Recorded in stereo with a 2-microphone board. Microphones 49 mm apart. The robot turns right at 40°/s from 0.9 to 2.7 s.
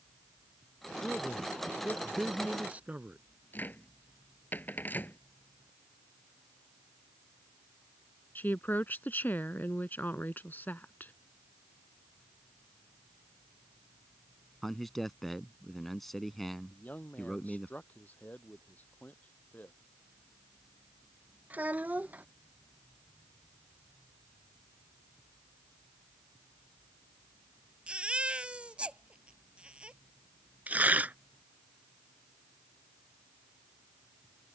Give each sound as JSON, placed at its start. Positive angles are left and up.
{"t": 1.0, "sound": "a man speaking", "azimuth_deg": 170}
{"t": 3.5, "sound": "a cupboard door", "side_deg": 40}
{"t": 8.3, "sound": "a woman speaking", "side_deg": 40}
{"t": 14.6, "sound": "a man speaking", "side_deg": 5}
{"t": 16.7, "sound": "a man speaking", "side_deg": 35}
{"t": 21.5, "sound": "a child speaking", "side_deg": -35}
{"t": 27.9, "sound": "a baby crying", "side_deg": -25}
{"t": 30.7, "sound": "tearing paper", "side_deg": -35}